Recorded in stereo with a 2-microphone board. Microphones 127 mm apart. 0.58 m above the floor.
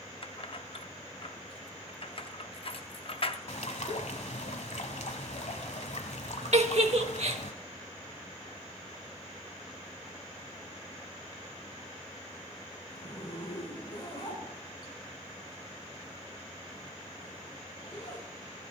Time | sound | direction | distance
0.2 | keys jangling | 45° left (ahead or behind) | 0.5 m
3.5 | a bird | 65° left (ahead or behind) | 1.0 m
6.5 | a giggle | 60° right (ahead or behind) | 0.7 m
12.9 | a zipper | 35° left (ahead or behind) | 2.5 m